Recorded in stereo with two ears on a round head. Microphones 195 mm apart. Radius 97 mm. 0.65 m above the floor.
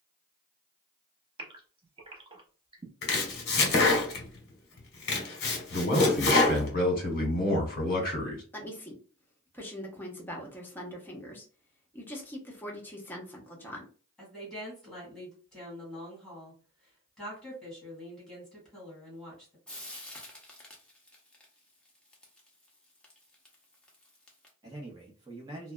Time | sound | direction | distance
1.4 | a gasp | 25° right (ahead or behind) | 0.7 m
3.0 | chopping | 55° left (ahead or behind) | 0.9 m
5.7 | a man speaking | 45° left (ahead or behind) | 1.1 m
8.5 | a woman speaking | 10° left (ahead or behind) | 0.7 m
14.2 | a woman speaking | 5° left (ahead or behind) | 1.4 m
19.7 | frying | 5° left (ahead or behind) | 0.6 m
24.6 | a man speaking | 20° right (ahead or behind) | 0.7 m